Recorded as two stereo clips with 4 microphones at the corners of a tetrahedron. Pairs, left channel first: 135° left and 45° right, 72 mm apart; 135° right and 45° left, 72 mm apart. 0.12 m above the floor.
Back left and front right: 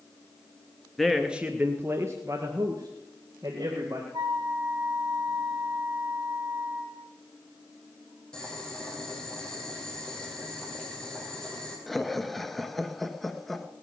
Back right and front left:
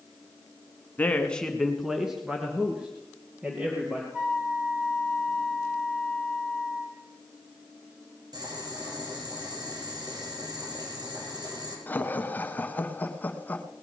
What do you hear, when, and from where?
1.0 s a man speaking: 140° right, 1.4 m; by 4.0 s 20° right, 3.5 m
4.1 s a flute: 30° right, 3.5 m
8.3 s boiling: 55° left, 4.5 m
11.9 s laughter: 140° right, 1.1 m